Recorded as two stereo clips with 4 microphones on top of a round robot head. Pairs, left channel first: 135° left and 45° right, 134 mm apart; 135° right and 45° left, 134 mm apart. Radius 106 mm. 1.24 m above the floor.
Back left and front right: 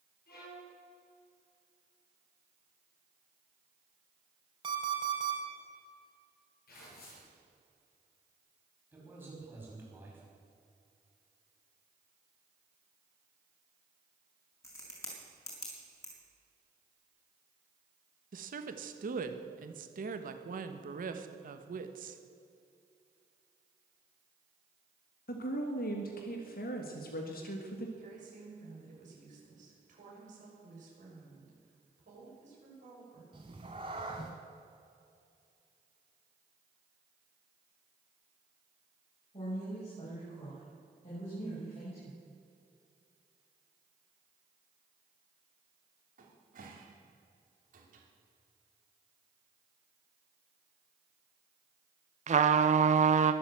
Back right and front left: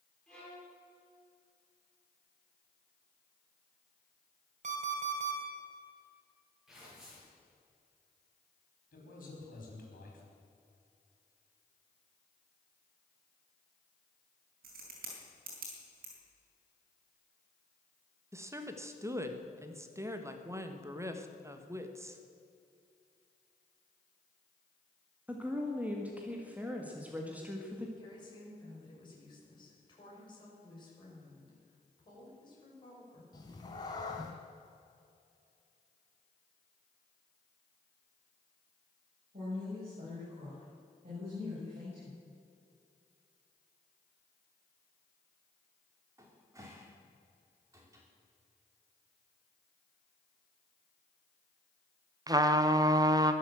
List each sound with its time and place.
0.3 s a violin: 140° left, 6.5 m
4.6 s an alarm clock: 10° left, 3 m
6.7 s tearing paper: 130° left, 4.5 m
8.9 s a man speaking: 120° right, 5.5 m
14.6 s a crack: 65° left, 4.5 m
18.3 s a woman speaking: 25° right, 1.4 m
25.3 s a woman speaking: 125° left, 1.7 m
28.0 s a woman speaking: 80° right, 7 m
33.3 s a cat meowing: 90° right, 1.2 m
39.3 s a woman speaking: 90° left, 7.5 m
46.2 s a cupboard door: 25° right, 3 m
52.3 s a trumpet: 15° right, 1.1 m